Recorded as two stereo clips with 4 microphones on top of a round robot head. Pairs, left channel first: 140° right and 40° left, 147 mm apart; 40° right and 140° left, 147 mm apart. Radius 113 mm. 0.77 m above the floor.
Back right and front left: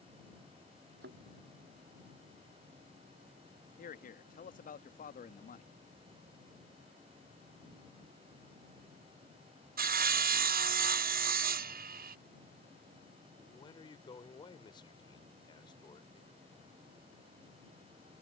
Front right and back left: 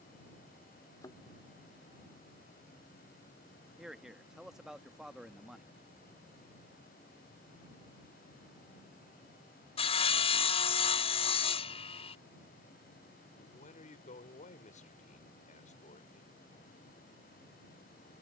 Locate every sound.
1.0 s a thud: 30° left
3.8 s a man speaking: 135° right
9.8 s sawing: 15° left
13.4 s a man speaking: 80° right